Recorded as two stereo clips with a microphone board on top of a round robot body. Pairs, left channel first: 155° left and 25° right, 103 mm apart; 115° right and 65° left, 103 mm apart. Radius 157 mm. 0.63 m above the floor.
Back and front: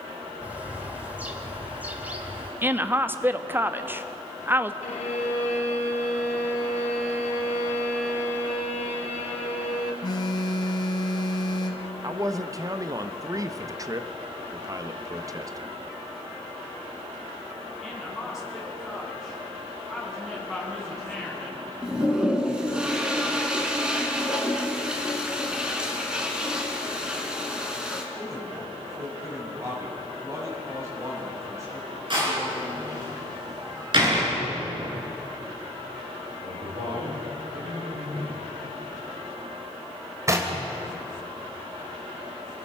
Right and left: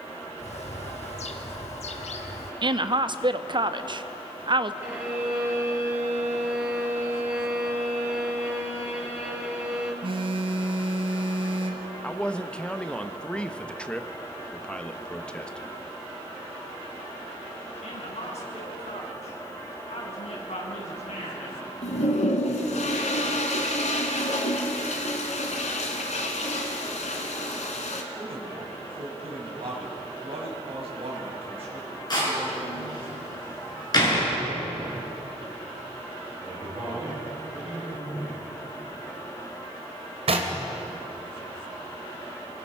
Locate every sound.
0.4 s a bird: 100° right, 0.8 m
2.6 s a woman speaking: 45° left, 1.3 m
4.8 s a violin: 140° left, 3.5 m
10.0 s a phone buzzing: 110° left, 1.0 m
12.0 s a man speaking: 40° right, 1.3 m
17.8 s a woman speaking: 110° right, 7 m
21.8 s a toilet flushing: 105° right, 2 m
28.2 s a man speaking: 40° left, 6.5 m
32.1 s a door slam: 60° right, 8.5 m
36.4 s a man speaking: 10° right, 9.5 m
40.3 s knocking: 40° left, 2.5 m